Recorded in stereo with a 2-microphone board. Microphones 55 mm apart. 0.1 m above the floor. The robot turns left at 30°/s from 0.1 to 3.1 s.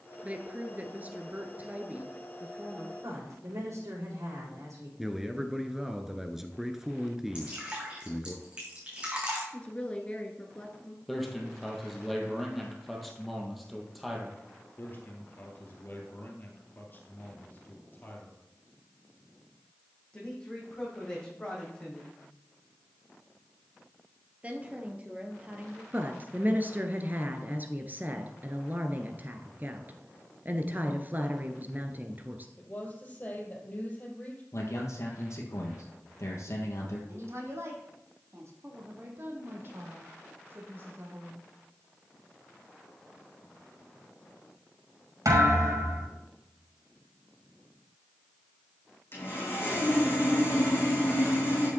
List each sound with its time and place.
0.2 s a woman speaking: 65° right, 1.3 m; by 2.9 s 145° right, 1.3 m
3.0 s a woman speaking: 75° right (ahead or behind), 6.5 m; by 4.9 s 70° right (ahead or behind), 6.5 m
5.0 s a man speaking: 5° right (ahead or behind), 1.1 m
7.3 s dripping: 20° right (ahead or behind), 5 m
9.5 s a woman speaking: 20° left (ahead or behind), 1.3 m
11.1 s a man speaking: centre (ahead or behind), 3 m
14.8 s a man speaking: 35° left (ahead or behind), 2.5 m
20.1 s a man speaking: 15° left (ahead or behind), 5 m
24.4 s a woman speaking: 25° right (ahead or behind), 1.9 m
25.9 s a woman speaking: 35° right (ahead or behind), 1.3 m
32.6 s a woman speaking: 30° left (ahead or behind), 3 m
34.5 s a man speaking: 55° left (ahead or behind), 2.5 m
37.1 s a woman speaking: 55° right (ahead or behind), 3.5 m
38.6 s a woman speaking: 40° right (ahead or behind), 3 m
45.2 s a thud: 85° right, 6 m
49.1 s sawing: 40° left (ahead or behind), 5 m